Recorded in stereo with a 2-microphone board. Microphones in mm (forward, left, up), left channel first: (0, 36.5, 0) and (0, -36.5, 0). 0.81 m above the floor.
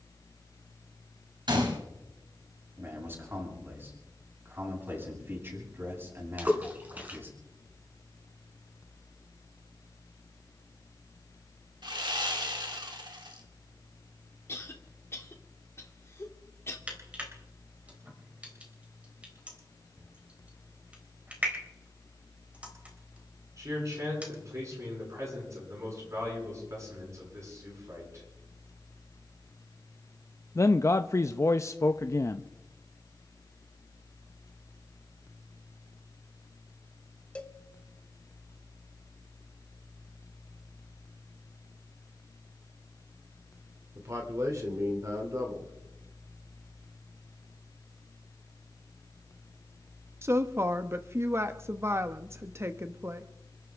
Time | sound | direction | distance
1.5 | a gunshot | 70° right (ahead or behind) | 3.5 m
2.8 | a man speaking | 30° right (ahead or behind) | 6.5 m
6.4 | a splash | 20° right (ahead or behind) | 3.5 m
11.8 | sawing | 70° right (ahead or behind) | 2 m
14.5 | a cough | 35° left (ahead or behind) | 1.9 m
16.9 | crushing | 15° right (ahead or behind) | 4 m
23.6 | a man speaking | 40° right (ahead or behind) | 9.5 m
30.6 | a man speaking | 40° left (ahead or behind) | 0.5 m
37.4 | a cowbell | 15° left (ahead or behind) | 1.1 m
44.0 | a man speaking | 45° right (ahead or behind) | 2.5 m
50.2 | a woman speaking | 35° right (ahead or behind) | 0.7 m